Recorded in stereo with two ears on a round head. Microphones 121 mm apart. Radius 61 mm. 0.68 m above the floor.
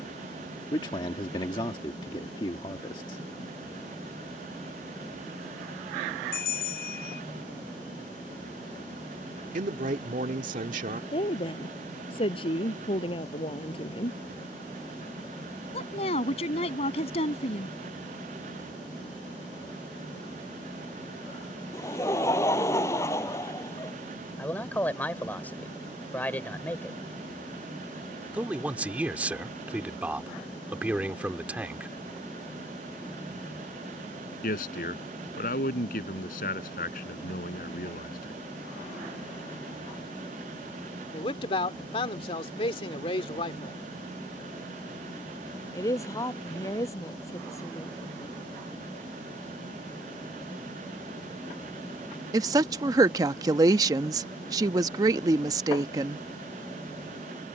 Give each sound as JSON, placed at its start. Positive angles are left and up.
{"t": 0.7, "sound": "a man speaking", "side_deg": 35}
{"t": 6.3, "sound": "a bell", "side_deg": 75}
{"t": 9.5, "sound": "a man speaking", "side_deg": -65}
{"t": 11.1, "sound": "a woman speaking", "side_deg": 40}
{"t": 15.7, "sound": "a woman speaking", "side_deg": 45}
{"t": 21.7, "sound": "laughter", "side_deg": 20}
{"t": 24.4, "sound": "a man speaking", "side_deg": 15}
{"t": 28.3, "sound": "a man speaking", "side_deg": -10}
{"t": 34.4, "sound": "a man speaking", "side_deg": 70}
{"t": 41.1, "sound": "a man speaking", "side_deg": 40}
{"t": 45.7, "sound": "a woman speaking", "side_deg": 25}
{"t": 52.3, "sound": "a woman speaking", "side_deg": -25}